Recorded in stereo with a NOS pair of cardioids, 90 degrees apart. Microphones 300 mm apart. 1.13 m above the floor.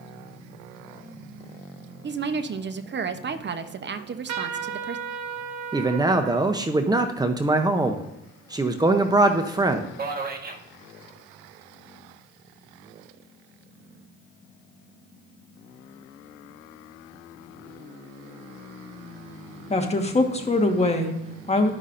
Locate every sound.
2.0 s a woman speaking: 35° right, 0.8 m
4.0 s a trumpet: 65° right, 0.9 m
5.7 s a man speaking: 15° right, 0.7 m
10.0 s a man speaking: 30° right, 1.5 m
19.7 s a woman speaking: 20° left, 1.4 m